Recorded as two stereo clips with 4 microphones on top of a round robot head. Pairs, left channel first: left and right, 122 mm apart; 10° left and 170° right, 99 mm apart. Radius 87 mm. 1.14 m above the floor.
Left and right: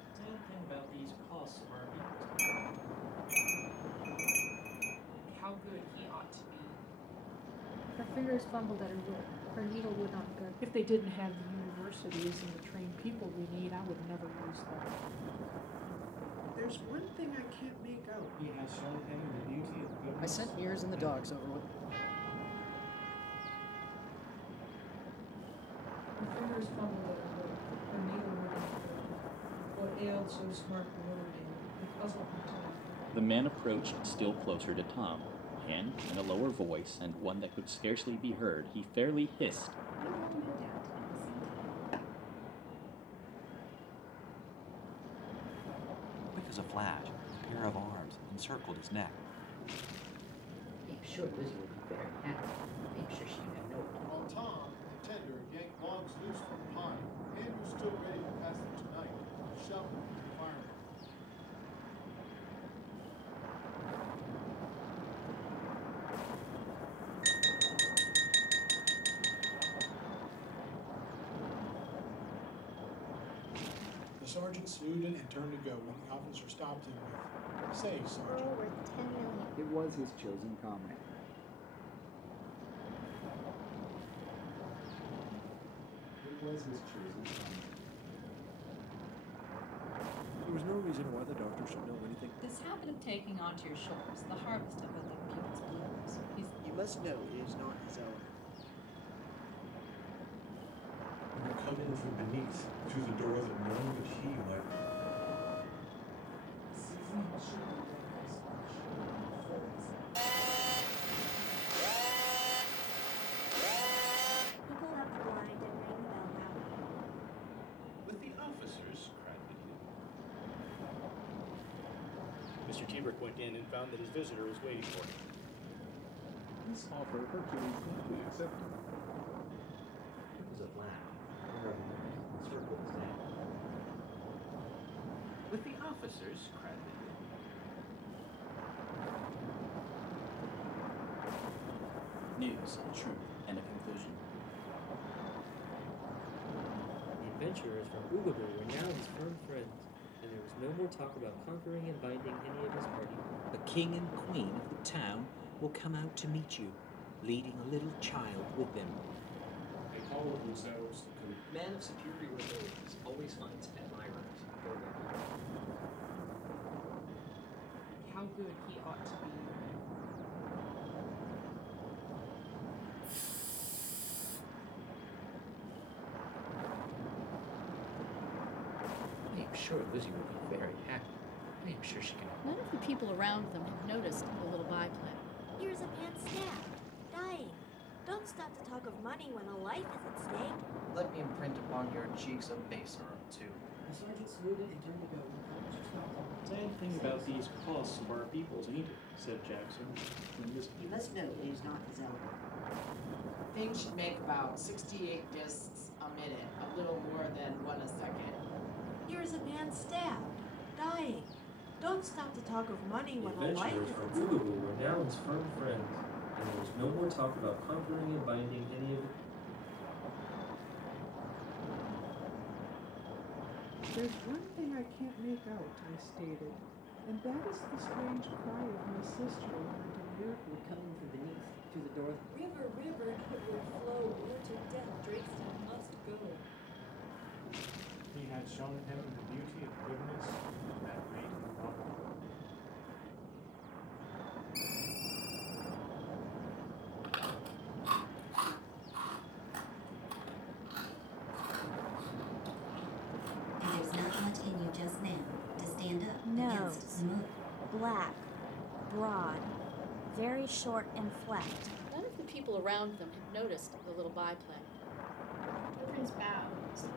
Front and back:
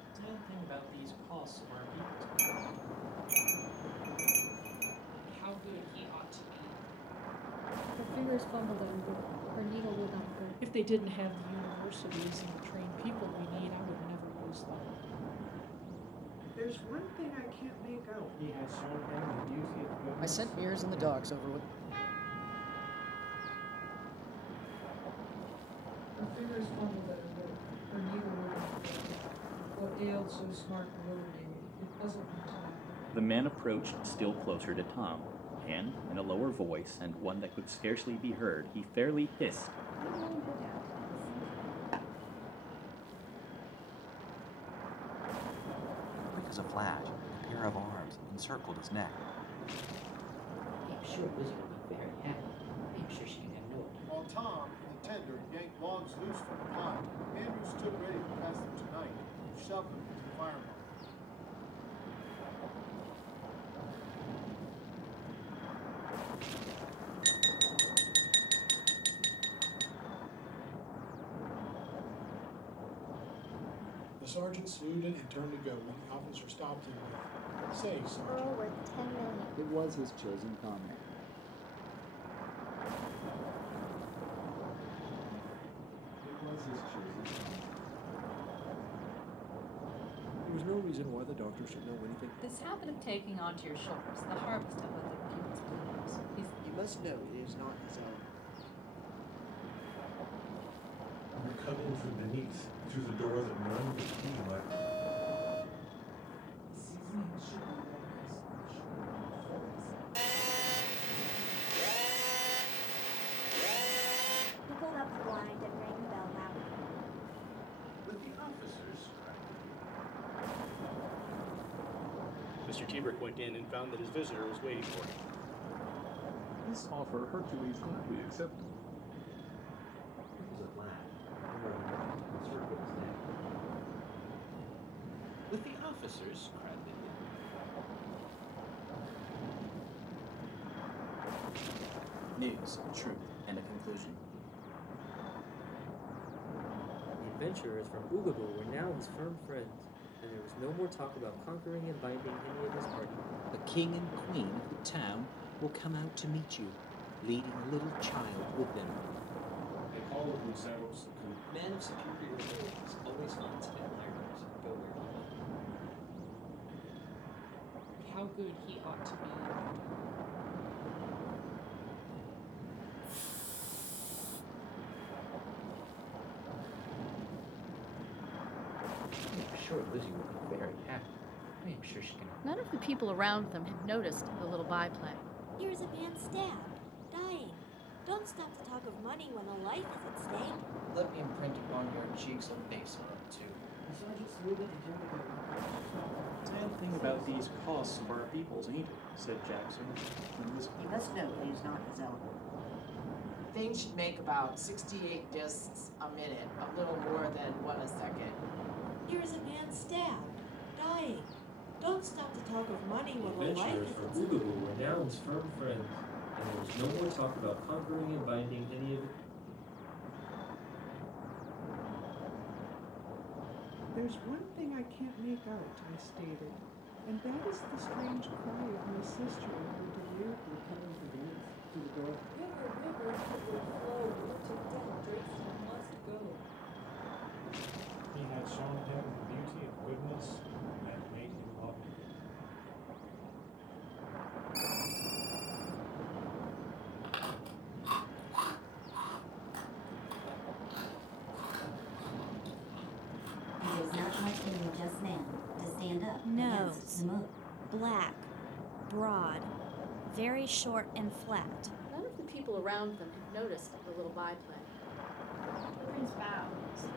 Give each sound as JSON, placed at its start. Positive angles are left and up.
{"t": 0.1, "sound": "a man speaking", "azimuth_deg": 140, "distance_m": 4.0}
{"t": 2.4, "sound": "a bell", "azimuth_deg": 180, "distance_m": 1.4}
{"t": 5.2, "sound": "a woman speaking", "azimuth_deg": -165, "distance_m": 5.0}
{"t": 8.0, "sound": "a woman speaking", "azimuth_deg": 175, "distance_m": 2.0}
{"t": 10.6, "sound": "a woman speaking", "azimuth_deg": -165, "distance_m": 1.6}
{"t": 16.6, "sound": "a woman speaking", "azimuth_deg": -85, "distance_m": 3.0}
{"t": 18.4, "sound": "a man speaking", "azimuth_deg": -100, "distance_m": 9.5}
{"t": 20.2, "sound": "a man speaking", "azimuth_deg": 150, "distance_m": 0.8}
{"t": 21.7, "sound": "a trumpet", "azimuth_deg": -100, "distance_m": 7.5}
{"t": 26.2, "sound": "a woman speaking", "azimuth_deg": -115, "distance_m": 5.0}
{"t": 33.1, "sound": "a man speaking", "azimuth_deg": -105, "distance_m": 0.6}
{"t": 40.0, "sound": "a woman speaking", "azimuth_deg": -90, "distance_m": 7.0}
{"t": 41.9, "sound": "tapping", "azimuth_deg": 135, "distance_m": 2.5}
{"t": 46.4, "sound": "a man speaking", "azimuth_deg": 60, "distance_m": 1.1}
{"t": 50.8, "sound": "a man speaking", "azimuth_deg": -175, "distance_m": 2.5}
{"t": 54.1, "sound": "a man speaking", "azimuth_deg": 125, "distance_m": 5.5}
{"t": 67.2, "sound": "tapping", "azimuth_deg": -155, "distance_m": 0.6}
{"t": 74.2, "sound": "a man speaking", "azimuth_deg": -135, "distance_m": 2.0}
{"t": 78.0, "sound": "a woman speaking", "azimuth_deg": 70, "distance_m": 0.8}
{"t": 79.6, "sound": "a man speaking", "azimuth_deg": -160, "distance_m": 0.8}
{"t": 86.2, "sound": "a man speaking", "azimuth_deg": -105, "distance_m": 9.0}
{"t": 90.5, "sound": "a man speaking", "azimuth_deg": -125, "distance_m": 0.7}
{"t": 92.4, "sound": "a woman speaking", "azimuth_deg": 85, "distance_m": 1.8}
{"t": 96.6, "sound": "a woman speaking", "azimuth_deg": -130, "distance_m": 1.2}
{"t": 101.4, "sound": "a man speaking", "azimuth_deg": -110, "distance_m": 6.5}
{"t": 104.7, "sound": "an alarm", "azimuth_deg": 155, "distance_m": 4.0}
{"t": 106.7, "sound": "a woman speaking", "azimuth_deg": -130, "distance_m": 6.0}
{"t": 110.2, "sound": "a phone buzzing", "azimuth_deg": -145, "distance_m": 3.0}
{"t": 114.7, "sound": "a woman speaking", "azimuth_deg": 110, "distance_m": 3.0}
{"t": 118.0, "sound": "a man speaking", "azimuth_deg": -105, "distance_m": 3.0}
{"t": 122.7, "sound": "a man speaking", "azimuth_deg": 95, "distance_m": 1.6}
{"t": 126.6, "sound": "a man speaking", "azimuth_deg": 135, "distance_m": 1.0}
{"t": 130.4, "sound": "a man speaking", "azimuth_deg": -115, "distance_m": 3.0}
{"t": 135.5, "sound": "a man speaking", "azimuth_deg": -165, "distance_m": 1.5}
{"t": 142.4, "sound": "a man speaking", "azimuth_deg": 140, "distance_m": 2.0}
{"t": 147.2, "sound": "a man speaking", "azimuth_deg": 75, "distance_m": 2.5}
{"t": 153.5, "sound": "a man speaking", "azimuth_deg": 60, "distance_m": 0.6}
{"t": 159.9, "sound": "a man speaking", "azimuth_deg": -125, "distance_m": 7.5}
{"t": 161.4, "sound": "a man speaking", "azimuth_deg": -175, "distance_m": 3.5}
{"t": 168.0, "sound": "a woman speaking", "azimuth_deg": 165, "distance_m": 1.4}
{"t": 173.0, "sound": "a hiss", "azimuth_deg": -95, "distance_m": 9.0}
{"t": 179.3, "sound": "a man speaking", "azimuth_deg": -90, "distance_m": 1.4}
{"t": 182.4, "sound": "a woman speaking", "azimuth_deg": 115, "distance_m": 0.7}
{"t": 185.6, "sound": "a woman speaking", "azimuth_deg": 175, "distance_m": 1.5}
{"t": 190.9, "sound": "a man speaking", "azimuth_deg": 180, "distance_m": 3.0}
{"t": 193.9, "sound": "a man speaking", "azimuth_deg": -95, "distance_m": 9.0}
{"t": 196.5, "sound": "a man speaking", "azimuth_deg": 135, "distance_m": 2.0}
{"t": 200.8, "sound": "a woman speaking", "azimuth_deg": 120, "distance_m": 6.5}
{"t": 203.4, "sound": "a woman speaking", "azimuth_deg": 135, "distance_m": 4.5}
{"t": 209.1, "sound": "a woman speaking", "azimuth_deg": -175, "distance_m": 4.0}
{"t": 213.2, "sound": "a man speaking", "azimuth_deg": -140, "distance_m": 6.5}
{"t": 223.9, "sound": "a woman speaking", "azimuth_deg": -155, "distance_m": 1.2}
{"t": 230.5, "sound": "a man speaking", "azimuth_deg": -115, "distance_m": 1.6}
{"t": 232.3, "sound": "a woman speaking", "azimuth_deg": -115, "distance_m": 3.5}
{"t": 238.1, "sound": "a man speaking", "azimuth_deg": 165, "distance_m": 4.0}
{"t": 244.6, "sound": "a ringtone", "azimuth_deg": 130, "distance_m": 6.5}
{"t": 247.0, "sound": "chewing", "azimuth_deg": -120, "distance_m": 4.5}
{"t": 253.6, "sound": "a woman speaking", "azimuth_deg": -90, "distance_m": 4.5}
{"t": 256.2, "sound": "a woman speaking", "azimuth_deg": -160, "distance_m": 0.5}
{"t": 261.9, "sound": "a woman speaking", "azimuth_deg": -100, "distance_m": 1.7}
{"t": 265.7, "sound": "a woman speaking", "azimuth_deg": -95, "distance_m": 4.5}